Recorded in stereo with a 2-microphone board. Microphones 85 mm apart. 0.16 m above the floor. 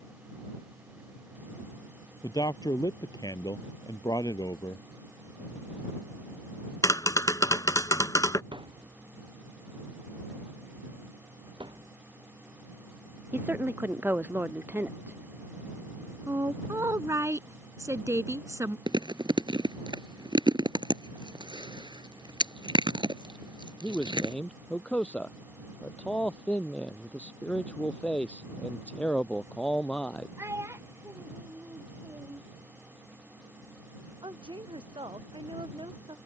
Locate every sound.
2.2 s a man speaking: 50° left (ahead or behind)
6.8 s tapping: 45° left (ahead or behind)
8.5 s a thud: 80° right
13.3 s a woman speaking: 25° right (ahead or behind)
16.3 s a woman speaking: 40° right (ahead or behind)
18.9 s chewing: 65° right (ahead or behind)
23.8 s a man speaking: 15° left (ahead or behind)
30.4 s a child speaking: 35° right (ahead or behind)
34.2 s a woman speaking: 80° right